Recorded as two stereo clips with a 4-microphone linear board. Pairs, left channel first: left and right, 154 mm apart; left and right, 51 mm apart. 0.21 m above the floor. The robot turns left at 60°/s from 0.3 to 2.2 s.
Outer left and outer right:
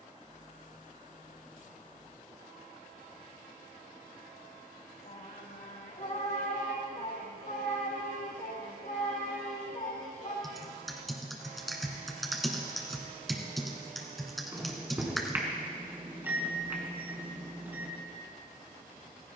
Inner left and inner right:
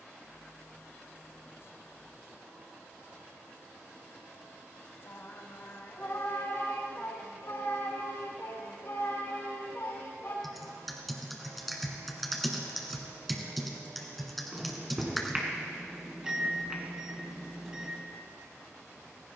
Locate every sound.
5.0 s singing: 60° left (ahead or behind), 4.5 m
10.4 s typing on a keyboard: centre (ahead or behind), 1.5 m
14.5 s a microwave: 15° right (ahead or behind), 2 m